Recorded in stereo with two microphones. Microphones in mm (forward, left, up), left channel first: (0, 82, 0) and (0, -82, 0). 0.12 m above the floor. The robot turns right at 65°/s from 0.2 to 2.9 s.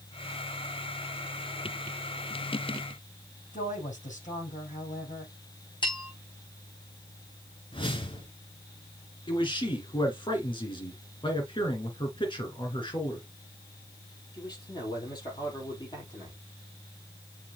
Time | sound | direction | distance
3.5 | a woman speaking | 50° left (ahead or behind) | 5 m
5.8 | a bell | 30° left (ahead or behind) | 3.5 m
7.7 | a whoosh | 30° left (ahead or behind) | 1.7 m
9.3 | a man speaking | 30° left (ahead or behind) | 1.8 m
14.3 | a man speaking | 25° left (ahead or behind) | 4.5 m